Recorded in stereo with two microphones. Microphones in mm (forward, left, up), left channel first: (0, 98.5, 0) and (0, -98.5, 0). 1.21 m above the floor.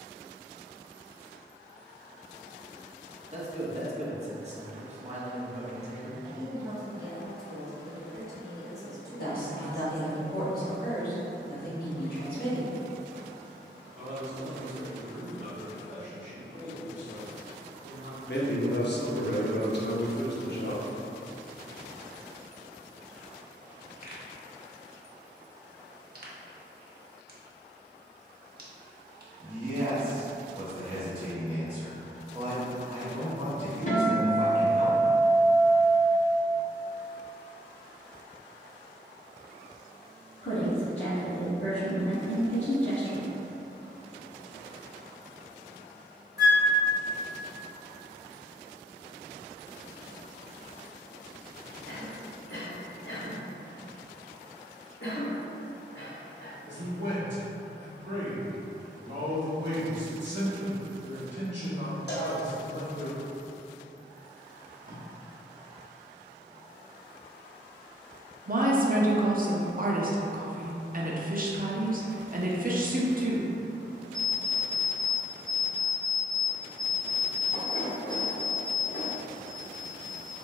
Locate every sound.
3.3 s a man speaking: 35° right (ahead or behind), 0.8 m
6.2 s a woman speaking: 15° right (ahead or behind), 1.3 m
9.2 s a woman speaking: 50° left (ahead or behind), 1.3 m
13.9 s a man speaking: 35° right (ahead or behind), 1.3 m
18.3 s a man speaking: 60° left (ahead or behind), 0.6 m
24.0 s a pop: 50° right (ahead or behind), 0.7 m
29.4 s a man speaking: 30° right (ahead or behind), 1.8 m
33.9 s a guitar: 40° left (ahead or behind), 0.8 m
40.4 s a woman speaking: 40° left (ahead or behind), 0.9 m
46.4 s a flute: 20° right (ahead or behind), 0.8 m
51.9 s a cough: 60° left (ahead or behind), 1.0 m
56.7 s a man speaking: 40° right (ahead or behind), 1.1 m
62.1 s a cowbell: 60° left (ahead or behind), 0.7 m
64.9 s tape being pulled: 45° right (ahead or behind), 0.9 m
68.5 s a woman speaking: 45° right (ahead or behind), 0.6 m
74.1 s an alarm clock: 20° left (ahead or behind), 1.5 m